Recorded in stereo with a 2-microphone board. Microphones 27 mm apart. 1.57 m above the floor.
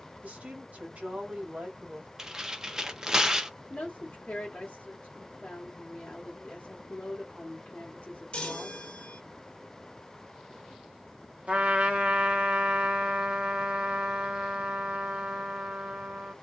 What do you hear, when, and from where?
0.2 s a woman speaking: 60° right (ahead or behind), 1.4 m
2.2 s tearing paper: 20° right (ahead or behind), 0.5 m
3.7 s a woman speaking: 60° left (ahead or behind), 0.9 m
8.3 s a chime: 40° left (ahead or behind), 0.8 m
11.5 s a trumpet: 45° right (ahead or behind), 0.9 m